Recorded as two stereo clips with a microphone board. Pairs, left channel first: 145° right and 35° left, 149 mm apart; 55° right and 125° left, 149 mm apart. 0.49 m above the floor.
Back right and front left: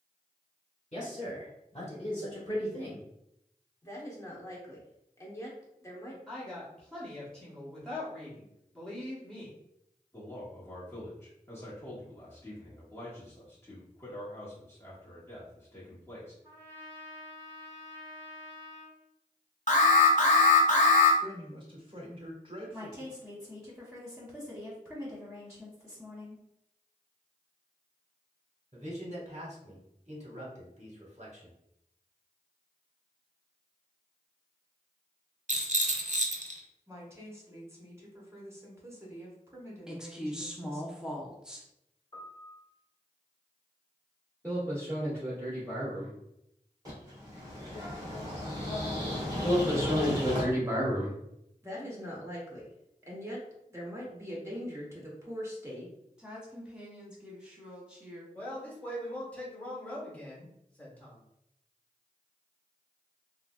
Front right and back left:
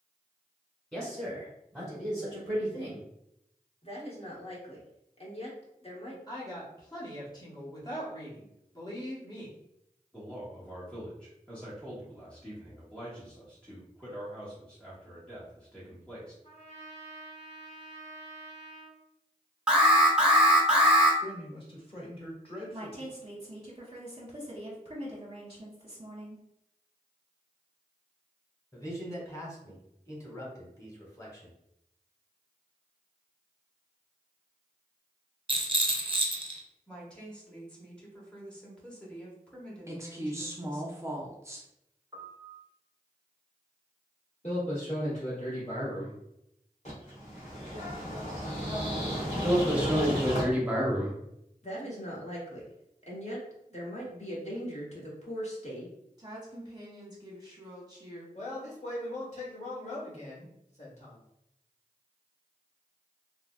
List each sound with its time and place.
0.9 s a man speaking: 140° right, 1.9 m; by 3.1 s 155° left, 1.3 m
3.8 s a woman speaking: 80° right, 1.1 m
6.3 s a woman speaking: 65° right, 1.3 m
10.1 s a man speaking: 120° right, 1.1 m
16.4 s a trumpet: 15° right, 1.1 m
19.7 s an alarm: 150° right, 0.8 m
21.2 s a man speaking: 10° right, 1.2 m
22.7 s a woman speaking: 110° left, 1.0 m
28.7 s a man speaking: 10° left, 1.3 m
35.5 s a rattle: 70° left, 0.5 m
36.9 s a woman speaking: 15° left, 1.0 m
39.9 s a woman speaking: 110° left, 0.7 m
42.1 s a piano: 175° right, 1.2 m
44.4 s a man speaking: 35° right, 1.5 m
46.9 s a bird: 25° right, 1.6 m
49.4 s a man speaking: 65° left, 0.9 m
51.6 s a woman speaking: 30° right, 1.1 m
56.2 s a woman speaking: 110° left, 1.1 m
58.4 s a man speaking: 65° right, 1.2 m